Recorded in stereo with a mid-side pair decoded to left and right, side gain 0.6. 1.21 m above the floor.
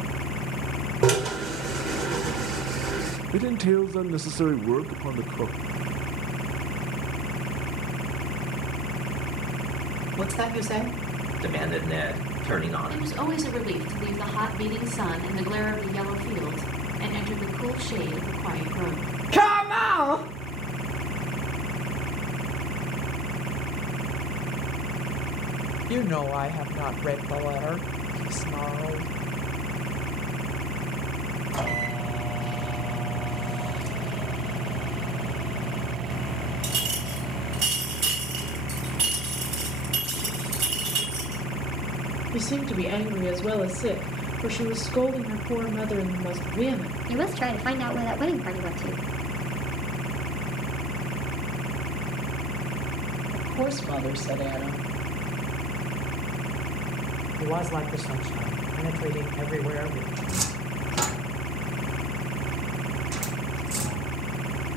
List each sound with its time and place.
1.0 s a drill: 45° right, 2.5 m
3.3 s a man speaking: 65° right, 0.6 m
10.2 s a man speaking: 50° right, 4.5 m
12.9 s a woman speaking: 35° right, 5 m
19.3 s a shout: 15° right, 2.0 m
25.9 s a woman speaking: 55° left, 0.9 m
31.5 s a microwave: 20° right, 4 m
36.6 s a clink: 65° right, 7.5 m
42.3 s a woman speaking: straight ahead, 2 m
47.1 s a woman speaking: 20° right, 2.5 m
53.3 s a woman speaking: 45° right, 5 m
57.4 s a man speaking: 10° right, 3.5 m
60.2 s a cupboard door: 45° right, 2.5 m